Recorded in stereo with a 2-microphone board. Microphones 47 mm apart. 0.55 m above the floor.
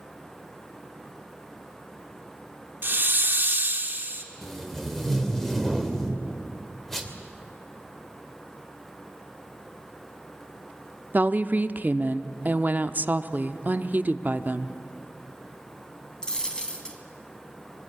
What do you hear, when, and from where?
2.8 s a hiss: 45° right (ahead or behind), 1.7 m
4.4 s tape being pulled: 5° left (ahead or behind), 2.5 m
11.1 s a woman speaking: 40° right (ahead or behind), 0.7 m
16.2 s a dropped coin: 15° left (ahead or behind), 2.5 m